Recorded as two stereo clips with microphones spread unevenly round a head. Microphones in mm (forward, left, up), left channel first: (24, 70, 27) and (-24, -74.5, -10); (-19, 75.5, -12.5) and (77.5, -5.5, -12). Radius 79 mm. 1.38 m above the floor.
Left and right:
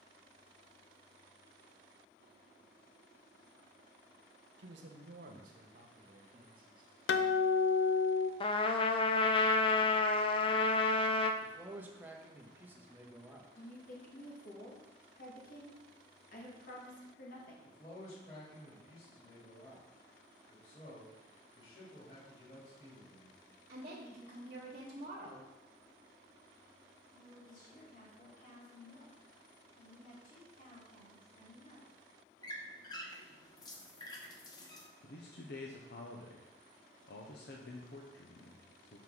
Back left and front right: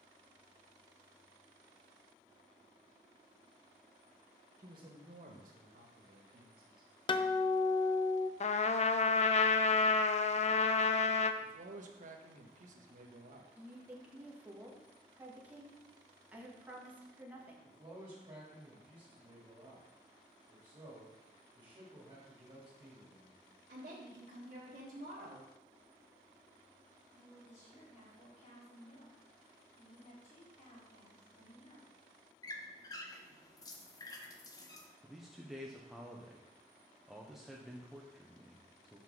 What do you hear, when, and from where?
4.6 s a man speaking: 110° right, 1.1 m; by 6.9 s 50° right, 2 m
7.1 s a guitar: 90° left, 0.5 m
8.4 s a trumpet: 115° left, 0.5 m
11.4 s a man speaking: 25° right, 1.1 m
13.6 s a woman speaking: 35° left, 1.8 m
17.6 s a man speaking: 15° left, 3 m
23.7 s a woman speaking: 55° right, 1.4 m
27.1 s a woman speaking: 115° left, 4 m
32.4 s a squeak: 95° left, 0.9 m
35.0 s a man speaking: 50° left, 0.9 m